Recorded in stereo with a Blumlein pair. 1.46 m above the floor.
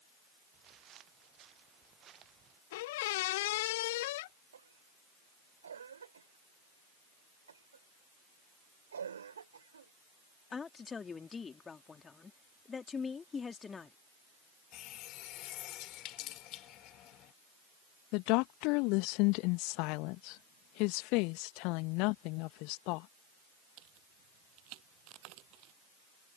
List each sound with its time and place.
0.5 s footsteps: 30° right
2.7 s a squeak: 50° left
4.5 s a cough: 70° right
10.5 s a woman speaking: 15° left
14.7 s a running tap: 35° left
18.1 s a woman speaking: 45° left
23.8 s a crack: 40° right